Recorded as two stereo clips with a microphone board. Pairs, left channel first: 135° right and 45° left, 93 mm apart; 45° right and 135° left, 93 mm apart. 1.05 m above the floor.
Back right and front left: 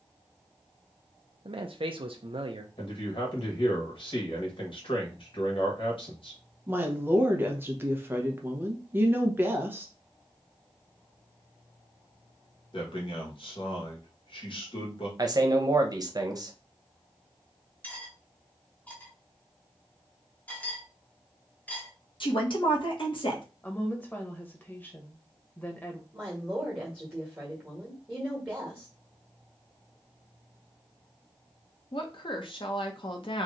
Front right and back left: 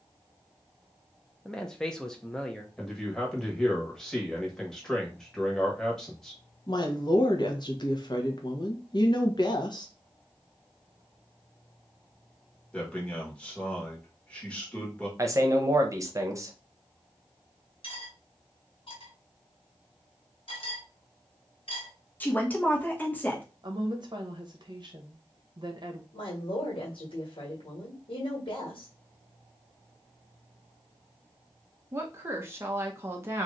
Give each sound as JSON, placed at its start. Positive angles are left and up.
{"t": 1.4, "sound": "a man speaking", "azimuth_deg": 35, "distance_m": 0.5}
{"t": 2.8, "sound": "a man speaking", "azimuth_deg": -130, "distance_m": 1.5}
{"t": 6.7, "sound": "a woman speaking", "azimuth_deg": -20, "distance_m": 1.0}
{"t": 12.7, "sound": "a man speaking", "azimuth_deg": -120, "distance_m": 1.5}
{"t": 15.2, "sound": "a man speaking", "azimuth_deg": 85, "distance_m": 0.9}
{"t": 17.8, "sound": "cutlery clinking", "azimuth_deg": -60, "distance_m": 1.2}
{"t": 22.2, "sound": "a woman speaking", "azimuth_deg": -115, "distance_m": 1.2}
{"t": 23.6, "sound": "a woman speaking", "azimuth_deg": 155, "distance_m": 1.0}
{"t": 26.1, "sound": "a woman speaking", "azimuth_deg": -25, "distance_m": 1.7}
{"t": 31.9, "sound": "a woman speaking", "azimuth_deg": -165, "distance_m": 0.7}